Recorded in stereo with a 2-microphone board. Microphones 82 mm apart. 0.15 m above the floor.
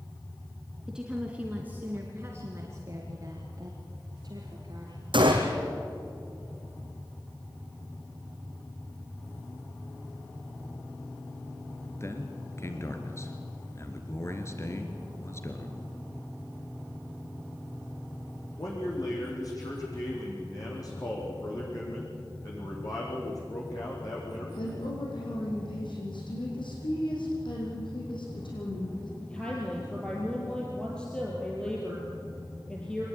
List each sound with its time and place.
0.9 s a woman speaking: 5° right (ahead or behind), 2 m; by 5.1 s 55° right (ahead or behind), 4 m
5.1 s a gunshot: 75° right (ahead or behind), 3 m
12.0 s a man speaking: 35° left (ahead or behind), 3 m
18.6 s a man speaking: 45° left (ahead or behind), 6.5 m
24.6 s a woman speaking: 75° left (ahead or behind), 6.5 m
29.2 s a woman speaking: 10° left (ahead or behind), 4 m